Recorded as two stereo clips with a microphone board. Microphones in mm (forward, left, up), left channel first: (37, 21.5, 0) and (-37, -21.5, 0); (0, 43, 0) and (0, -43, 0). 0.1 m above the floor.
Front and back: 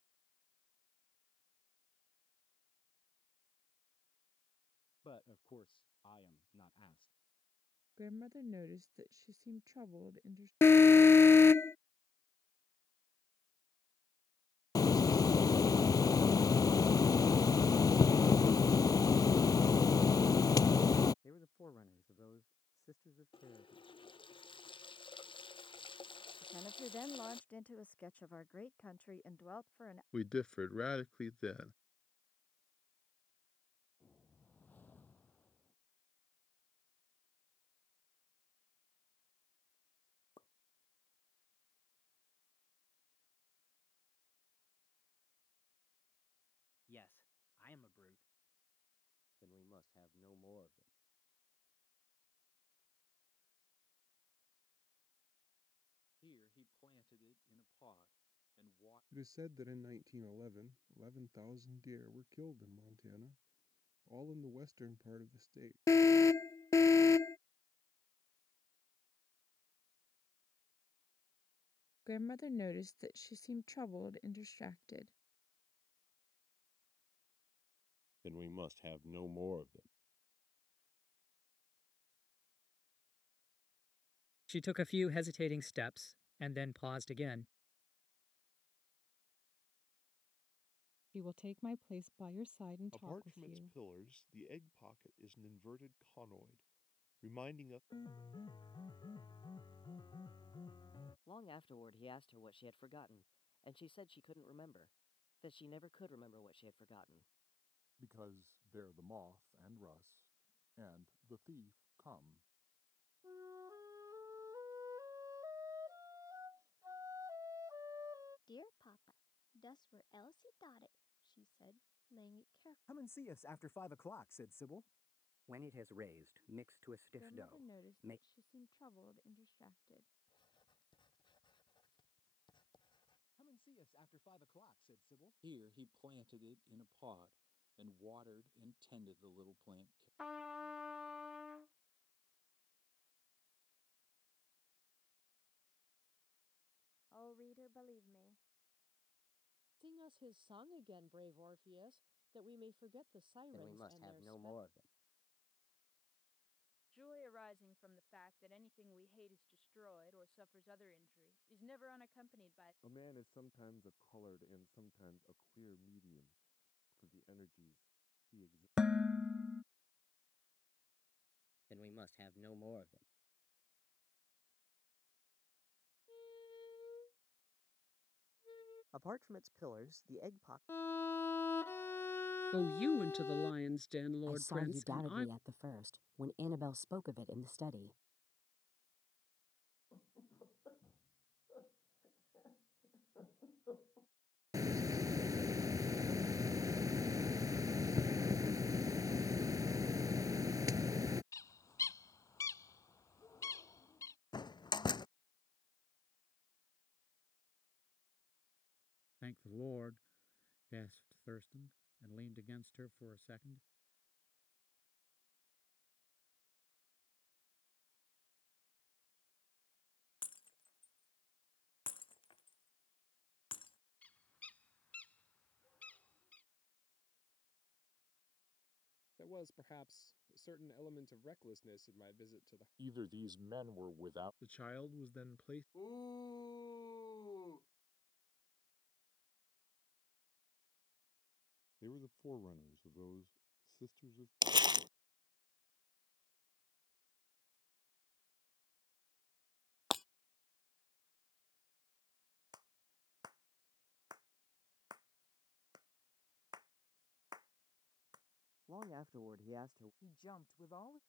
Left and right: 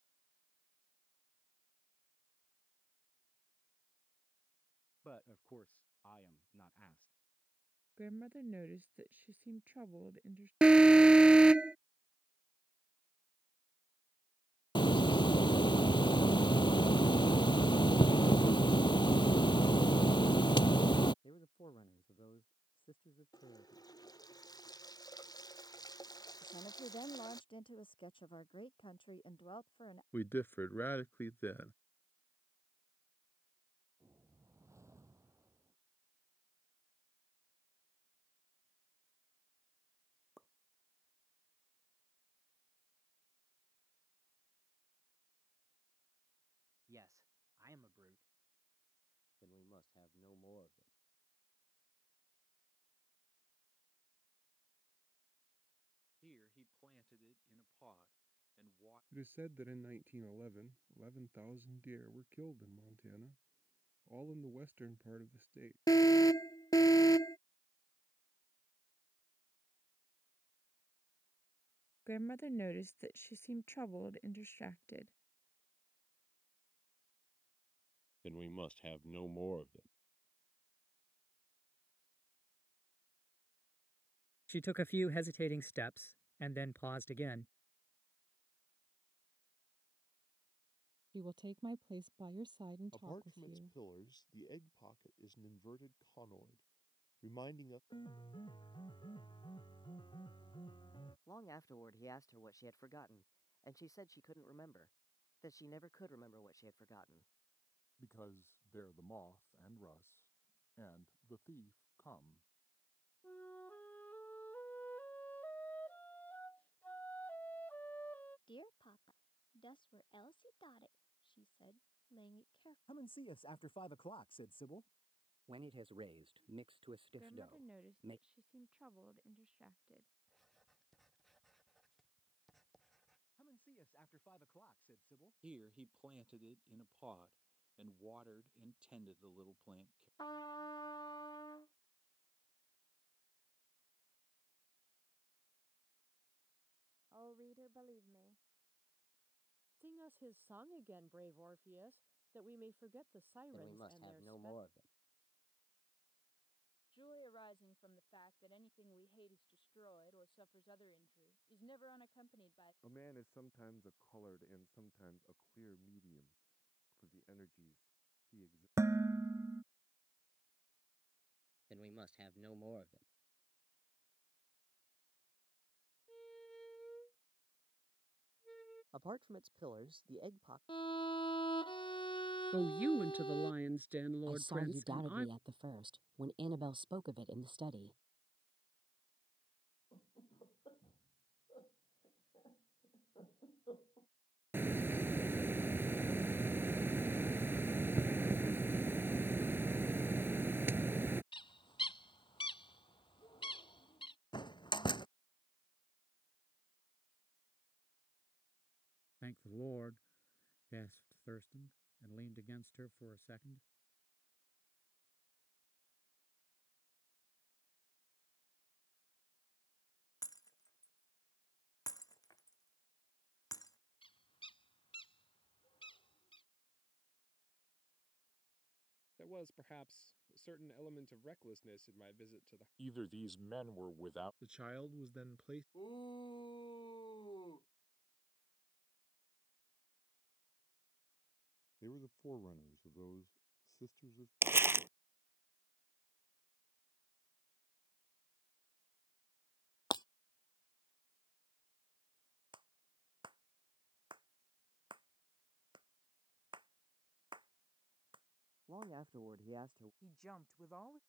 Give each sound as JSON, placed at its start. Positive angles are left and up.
{"t": 5.0, "sound": "a man speaking", "azimuth_deg": 15}
{"t": 8.0, "sound": "a woman speaking", "azimuth_deg": -150}
{"t": 10.6, "sound": "an alarm", "azimuth_deg": -15}
{"t": 14.8, "sound": "a hiss", "azimuth_deg": 70}
{"t": 21.2, "sound": "a man speaking", "azimuth_deg": 80}
{"t": 23.3, "sound": "a running tap", "azimuth_deg": 45}
{"t": 26.4, "sound": "a woman speaking", "azimuth_deg": 105}
{"t": 30.1, "sound": "a man speaking", "azimuth_deg": 95}
{"t": 34.0, "sound": "a whoosh", "azimuth_deg": -35}
{"t": 40.4, "sound": "a pop", "azimuth_deg": 5}
{"t": 46.9, "sound": "a man speaking", "azimuth_deg": -35}
{"t": 49.4, "sound": "a man speaking", "azimuth_deg": 70}
{"t": 56.2, "sound": "a man speaking", "azimuth_deg": 5}
{"t": 59.1, "sound": "a man speaking", "azimuth_deg": -145}
{"t": 65.9, "sound": "an alarm", "azimuth_deg": 65}
{"t": 72.1, "sound": "a woman speaking", "azimuth_deg": 40}
{"t": 78.2, "sound": "a man speaking", "azimuth_deg": 165}
{"t": 84.5, "sound": "a man speaking", "azimuth_deg": 125}
{"t": 91.1, "sound": "a woman speaking", "azimuth_deg": -75}
{"t": 92.9, "sound": "a man speaking", "azimuth_deg": 105}
{"t": 97.9, "sound": "a piano", "azimuth_deg": 65}
{"t": 101.3, "sound": "a man speaking", "azimuth_deg": 40}
{"t": 108.0, "sound": "a man speaking", "azimuth_deg": 150}
{"t": 113.2, "sound": "a flute", "azimuth_deg": 160}
{"t": 118.5, "sound": "a woman speaking", "azimuth_deg": 65}
{"t": 122.9, "sound": "a man speaking", "azimuth_deg": 90}
{"t": 125.5, "sound": "a man speaking", "azimuth_deg": -90}
{"t": 127.2, "sound": "a woman speaking", "azimuth_deg": -10}
{"t": 130.3, "sound": "writing", "azimuth_deg": 0}
{"t": 133.4, "sound": "a man speaking", "azimuth_deg": 20}
{"t": 135.4, "sound": "a man speaking", "azimuth_deg": -165}
{"t": 140.2, "sound": "a trumpet", "azimuth_deg": 130}
{"t": 147.1, "sound": "a woman speaking", "azimuth_deg": -40}
{"t": 149.8, "sound": "a woman speaking", "azimuth_deg": -155}
{"t": 153.5, "sound": "a man speaking", "azimuth_deg": 70}
{"t": 156.9, "sound": "a woman speaking", "azimuth_deg": 115}
{"t": 162.8, "sound": "a man speaking", "azimuth_deg": 25}
{"t": 168.8, "sound": "dishes clattering", "azimuth_deg": -75}
{"t": 171.7, "sound": "a man speaking", "azimuth_deg": -20}
{"t": 176.1, "sound": "a squeak", "azimuth_deg": 5}
{"t": 178.9, "sound": "a man speaking", "azimuth_deg": -95}
{"t": 180.7, "sound": "a violin", "azimuth_deg": 95}
{"t": 182.5, "sound": "a woman speaking", "azimuth_deg": -45}
{"t": 184.3, "sound": "a woman speaking", "azimuth_deg": -95}
{"t": 189.9, "sound": "laughter", "azimuth_deg": 85}
{"t": 194.5, "sound": "a hiss", "azimuth_deg": -140}
{"t": 201.3, "sound": "a bird", "azimuth_deg": 80}
{"t": 204.3, "sound": "a door slam", "azimuth_deg": 60}
{"t": 209.2, "sound": "a man speaking", "azimuth_deg": 70}
{"t": 220.2, "sound": "breaking glass", "azimuth_deg": 45}
{"t": 224.0, "sound": "a bird", "azimuth_deg": 105}
{"t": 229.2, "sound": "a man speaking", "azimuth_deg": 15}
{"t": 232.8, "sound": "a man speaking", "azimuth_deg": 180}
{"t": 234.4, "sound": "a man speaking", "azimuth_deg": -20}
{"t": 235.7, "sound": "a shout", "azimuth_deg": 70}
{"t": 241.8, "sound": "a man speaking", "azimuth_deg": 50}
{"t": 244.4, "sound": "crumpling", "azimuth_deg": -145}
{"t": 249.9, "sound": "breaking glass", "azimuth_deg": 120}
{"t": 252.5, "sound": "a clap", "azimuth_deg": -110}
{"t": 258.7, "sound": "a man speaking", "azimuth_deg": -115}
{"t": 260.0, "sound": "a woman speaking", "azimuth_deg": 5}